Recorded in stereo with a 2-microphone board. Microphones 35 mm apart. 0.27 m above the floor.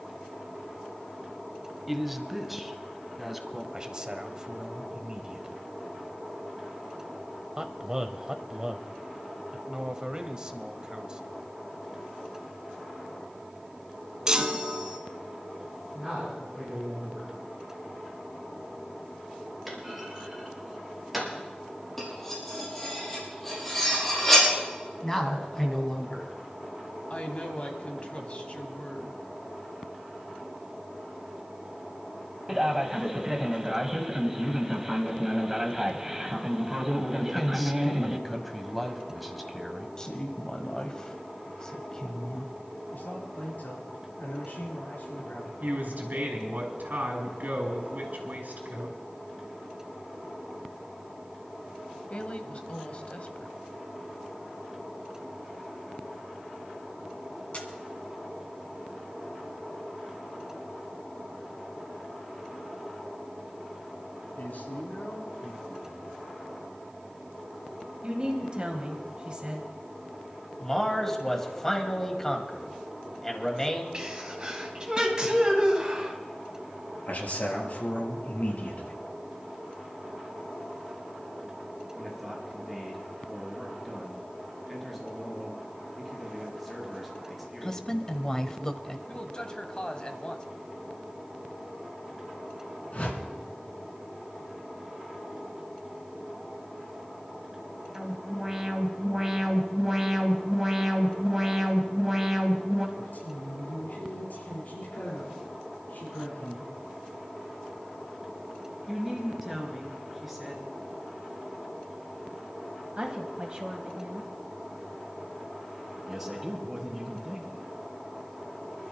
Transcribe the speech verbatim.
It is this that is called I should set out for them immediately. Hot blood, hot blood. Now of a really small council. Now we go on. Now I no longer. I know I can trust your word. Mitarbeit Handelsvertretungen Bereiches eines Jugendempfangs nationaler Zeit. Insanely country life, Missus Carey. Saved my life, said King. He saw the flames up and the machine rise from the ground. He was debating what tie would go with which waistcoat. Bailey was almost desperate. You see now? You needn't tell me, she said. Mars was finally conquered and remained. I shall set out for him immediately. When a thought conveyed or a work done enters the world into the observer's experience. Husband and wife looked at. We will judge her cause at once. You needn't tell me, she said. I feel quite sure of it now. Yes, I do, more than you can think.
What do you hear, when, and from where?
1.9 s a man speaking: 5° right (ahead or behind), 1.1 m
3.7 s a man speaking: 25° right (ahead or behind), 1.2 m
7.6 s a man speaking: 20° right (ahead or behind), 0.9 m
9.7 s a man speaking: 25° right (ahead or behind), 1.1 m
14.3 s a chime: 25° right (ahead or behind), 0.8 m
15.9 s a man speaking: centre (ahead or behind), 6.5 m
19.7 s a clunk: 5° right (ahead or behind), 4.5 m
22.0 s cutlery clinking: 10° left (ahead or behind), 6 m
25.0 s a man speaking: 15° left (ahead or behind), 1.8 m
27.1 s a woman speaking: 45° left (ahead or behind), 2 m
32.5 s a man speaking: 10° right (ahead or behind), 1.8 m
37.2 s a man speaking: centre (ahead or behind), 1.4 m
40.0 s a woman speaking: 25° left (ahead or behind), 1.2 m
42.9 s a man speaking: 70° left (ahead or behind), 4 m
45.6 s a man speaking: 65° right (ahead or behind), 4.5 m
52.1 s a woman speaking: 40° left (ahead or behind), 1.1 m
57.5 s a camera shutter: 45° left (ahead or behind), 2 m
64.3 s a man speaking: 70° left (ahead or behind), 4 m
68.0 s a woman speaking: 30° right (ahead or behind), 1.5 m
70.6 s a man speaking: 15° left (ahead or behind), 1.8 m
73.9 s a sneeze: 30° right (ahead or behind), 2 m
77.1 s a man speaking: 50° left (ahead or behind), 4.5 m
81.9 s a man speaking: centre (ahead or behind), 4 m
87.6 s a woman speaking: 20° left (ahead or behind), 0.9 m
89.1 s a man speaking: 30° left (ahead or behind), 1.2 m
92.9 s a whoosh: 50° left (ahead or behind), 3 m
98.0 s an alarm: 15° right (ahead or behind), 1.7 m
103.0 s a woman speaking: 65° left (ahead or behind), 6 m
108.9 s a woman speaking: centre (ahead or behind), 3 m
113.0 s a woman speaking: 35° right (ahead or behind), 1.8 m
116.1 s a man speaking: 5° right (ahead or behind), 3 m